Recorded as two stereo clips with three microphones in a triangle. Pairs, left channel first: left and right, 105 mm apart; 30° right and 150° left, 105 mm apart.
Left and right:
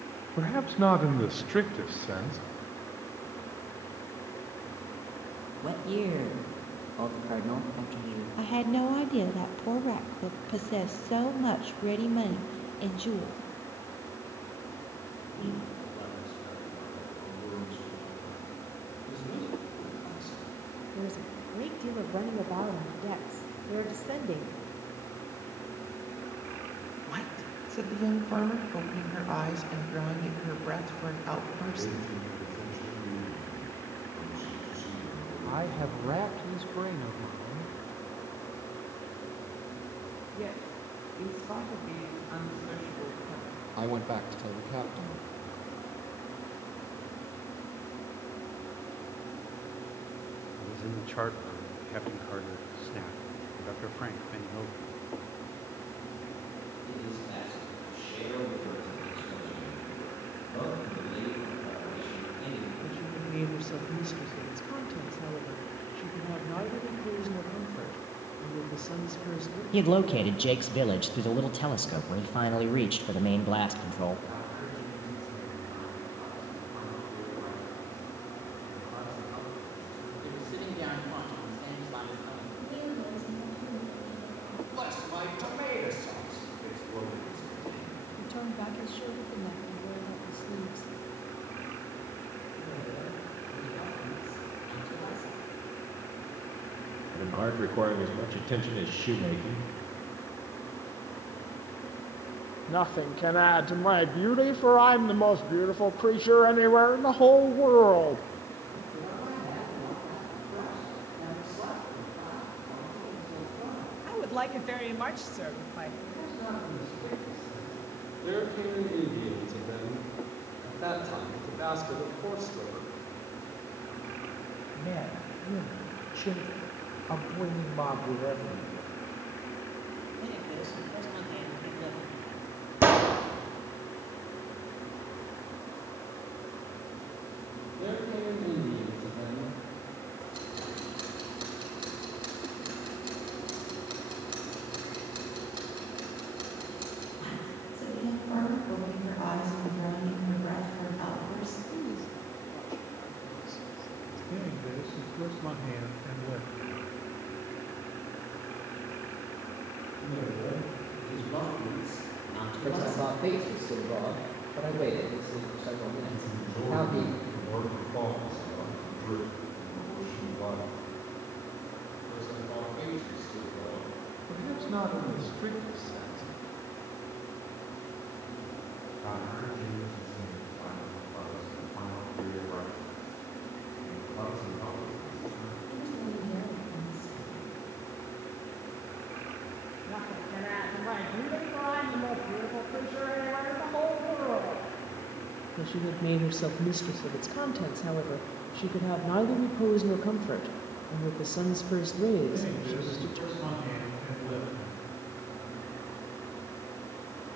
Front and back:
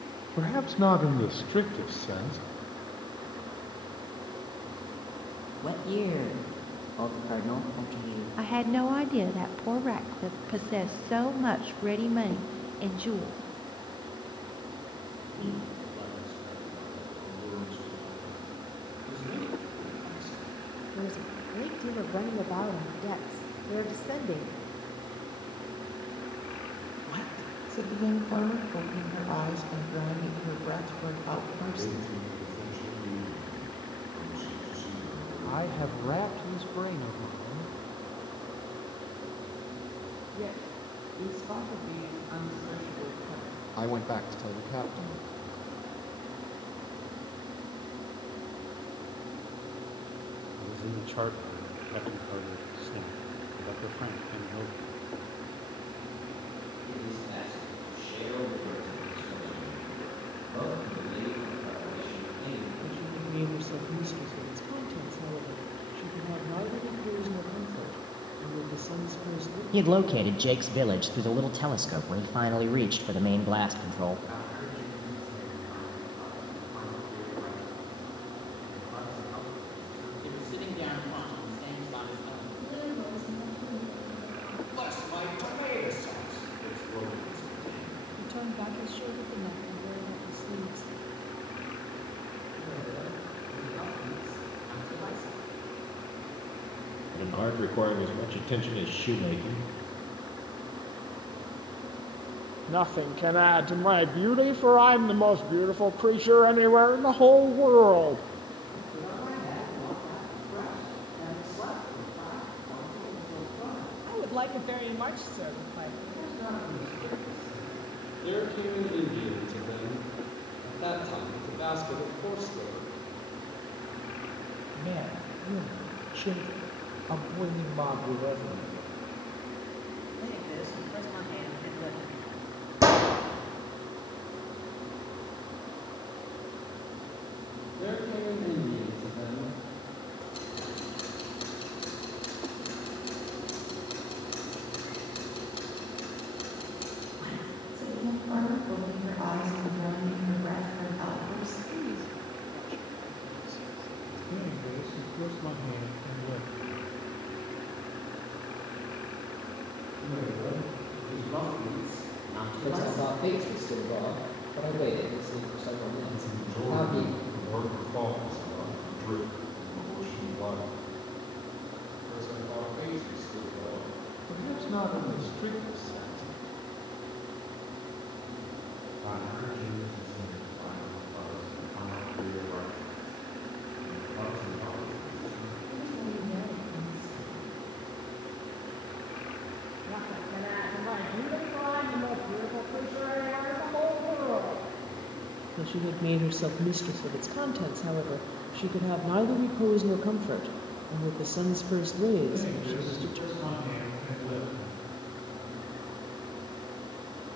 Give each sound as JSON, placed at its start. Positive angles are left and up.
{"t": 0.4, "sound": "a man speaking", "azimuth_deg": 30, "distance_m": 1.2}
{"t": 5.6, "sound": "a man speaking", "azimuth_deg": -65, "distance_m": 2.0}
{"t": 8.4, "sound": "a woman speaking", "azimuth_deg": 75, "distance_m": 0.7}
{"t": 15.3, "sound": "a man speaking", "azimuth_deg": 120, "distance_m": 5.0}
{"t": 20.9, "sound": "a woman speaking", "azimuth_deg": -70, "distance_m": 1.4}
{"t": 27.1, "sound": "a woman speaking", "azimuth_deg": 0, "distance_m": 2.5}
{"t": 31.6, "sound": "a man speaking", "azimuth_deg": -150, "distance_m": 5.0}
{"t": 35.5, "sound": "a man speaking", "azimuth_deg": -60, "distance_m": 1.1}
{"t": 40.3, "sound": "a woman speaking", "azimuth_deg": -160, "distance_m": 2.0}
{"t": 43.8, "sound": "a man speaking", "azimuth_deg": -75, "distance_m": 1.2}
{"t": 50.6, "sound": "a man speaking", "azimuth_deg": 165, "distance_m": 0.9}
{"t": 56.9, "sound": "a man speaking", "azimuth_deg": 120, "distance_m": 9.0}
{"t": 62.8, "sound": "a woman speaking", "azimuth_deg": 170, "distance_m": 1.3}
{"t": 69.7, "sound": "a man speaking", "azimuth_deg": 110, "distance_m": 1.1}
{"t": 74.3, "sound": "a man speaking", "azimuth_deg": -135, "distance_m": 5.0}
{"t": 80.2, "sound": "a woman speaking", "azimuth_deg": -45, "distance_m": 5.0}
{"t": 82.6, "sound": "a woman speaking", "azimuth_deg": -90, "distance_m": 9.5}
{"t": 84.7, "sound": "a man speaking", "azimuth_deg": -50, "distance_m": 5.0}
{"t": 88.2, "sound": "a woman speaking", "azimuth_deg": 125, "distance_m": 1.7}
{"t": 92.6, "sound": "a woman speaking", "azimuth_deg": 80, "distance_m": 6.5}
{"t": 97.2, "sound": "a man speaking", "azimuth_deg": -40, "distance_m": 1.6}
{"t": 102.7, "sound": "a woman speaking", "azimuth_deg": 125, "distance_m": 0.5}
{"t": 108.7, "sound": "a man speaking", "azimuth_deg": -85, "distance_m": 4.0}
{"t": 114.0, "sound": "a woman speaking", "azimuth_deg": 180, "distance_m": 1.4}
{"t": 116.0, "sound": "a man speaking", "azimuth_deg": 120, "distance_m": 7.5}
{"t": 118.2, "sound": "a man speaking", "azimuth_deg": -35, "distance_m": 4.0}
{"t": 124.8, "sound": "a man speaking", "azimuth_deg": 145, "distance_m": 2.0}
{"t": 130.2, "sound": "a man speaking", "azimuth_deg": -95, "distance_m": 3.0}
{"t": 132.8, "sound": "a gunshot", "azimuth_deg": -155, "distance_m": 2.5}
{"t": 137.8, "sound": "a man speaking", "azimuth_deg": -85, "distance_m": 3.5}
{"t": 140.2, "sound": "ticking", "azimuth_deg": -60, "distance_m": 5.0}
{"t": 147.2, "sound": "a woman speaking", "azimuth_deg": 105, "distance_m": 4.5}
{"t": 151.7, "sound": "a woman speaking", "azimuth_deg": 140, "distance_m": 2.0}
{"t": 154.3, "sound": "a man speaking", "azimuth_deg": -15, "distance_m": 1.4}
{"t": 160.0, "sound": "a woman speaking", "azimuth_deg": 80, "distance_m": 5.0}
{"t": 162.5, "sound": "a man speaking", "azimuth_deg": -25, "distance_m": 2.5}
{"t": 166.1, "sound": "a man speaking", "azimuth_deg": 40, "distance_m": 8.0}
{"t": 172.0, "sound": "a man speaking", "azimuth_deg": 100, "distance_m": 8.5}
{"t": 174.3, "sound": "a man speaking", "azimuth_deg": -50, "distance_m": 3.5}
{"t": 179.0, "sound": "a man speaking", "azimuth_deg": 140, "distance_m": 7.5}
{"t": 185.7, "sound": "a woman speaking", "azimuth_deg": 75, "distance_m": 6.5}
{"t": 189.9, "sound": "a woman speaking", "azimuth_deg": -170, "distance_m": 2.5}
{"t": 195.6, "sound": "a woman speaking", "azimuth_deg": 130, "distance_m": 1.6}
{"t": 202.3, "sound": "a man speaking", "azimuth_deg": -155, "distance_m": 9.0}